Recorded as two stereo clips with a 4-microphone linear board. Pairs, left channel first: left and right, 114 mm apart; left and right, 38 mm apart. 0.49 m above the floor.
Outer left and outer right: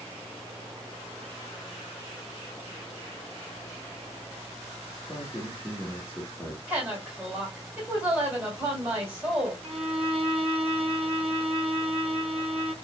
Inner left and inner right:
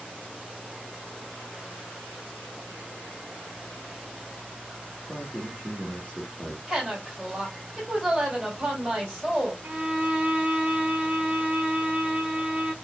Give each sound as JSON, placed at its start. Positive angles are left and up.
{"t": 5.1, "sound": "a man speaking", "side_deg": 25, "distance_m": 0.8}
{"t": 6.7, "sound": "a woman speaking", "side_deg": -15, "distance_m": 1.7}
{"t": 9.6, "sound": "a violin", "side_deg": -55, "distance_m": 0.6}